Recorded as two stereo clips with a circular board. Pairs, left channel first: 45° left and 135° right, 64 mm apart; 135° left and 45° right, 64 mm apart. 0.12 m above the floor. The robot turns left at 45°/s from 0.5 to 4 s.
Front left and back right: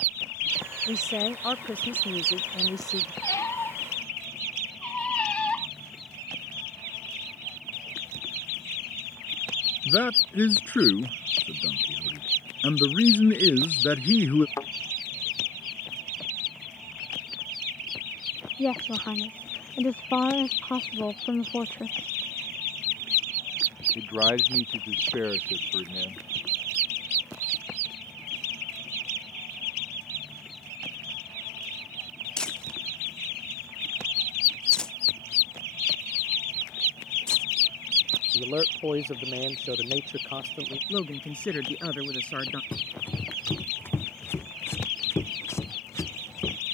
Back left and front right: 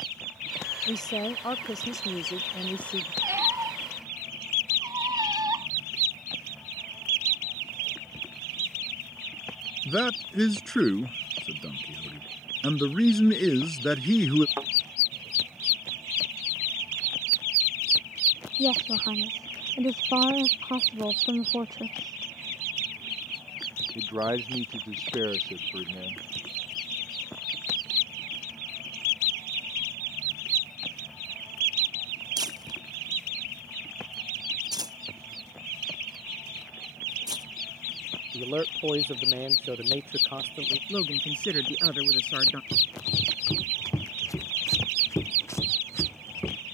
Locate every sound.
0.9 s a woman speaking: 150° left; by 3.1 s 50° left
3.2 s a squeak: 10° left; by 5.7 s 30° right
9.8 s a man speaking: 55° left
14.6 s a thud: 5° left
18.6 s a woman speaking: 25° right
23.9 s a man speaking: 75° right
32.4 s crumpling: 35° right
38.3 s a man speaking: 100° right
40.9 s a man speaking: 90° left
42.7 s running footsteps: 110° left; by 46.8 s 85° left